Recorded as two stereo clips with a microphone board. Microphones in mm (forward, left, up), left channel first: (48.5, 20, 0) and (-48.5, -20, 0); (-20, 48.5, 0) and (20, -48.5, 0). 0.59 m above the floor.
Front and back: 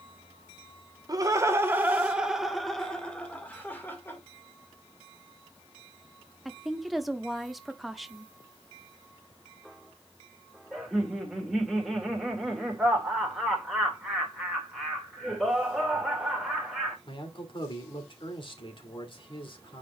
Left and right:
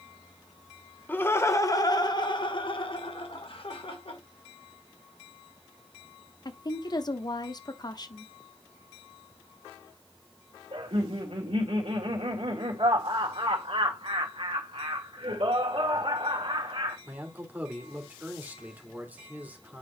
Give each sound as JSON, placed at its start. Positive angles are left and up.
{"t": 1.1, "sound": "laughter", "azimuth_deg": 175, "distance_m": 1.1}
{"t": 6.5, "sound": "a woman speaking", "azimuth_deg": 115, "distance_m": 0.8}
{"t": 10.7, "sound": "laughter", "azimuth_deg": -65, "distance_m": 2.0}
{"t": 17.1, "sound": "a man speaking", "azimuth_deg": 5, "distance_m": 2.0}